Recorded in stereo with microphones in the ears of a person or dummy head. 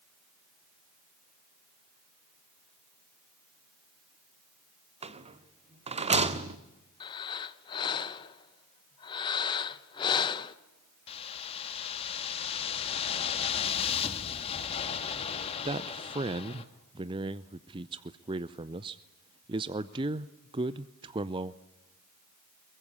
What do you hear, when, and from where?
5.0 s a rattle: 30° right (ahead or behind), 1.2 m
7.0 s breathing: 20° left (ahead or behind), 1.1 m
11.1 s a whoosh: 30° left (ahead or behind), 2.5 m
15.7 s a man speaking: 25° right (ahead or behind), 0.6 m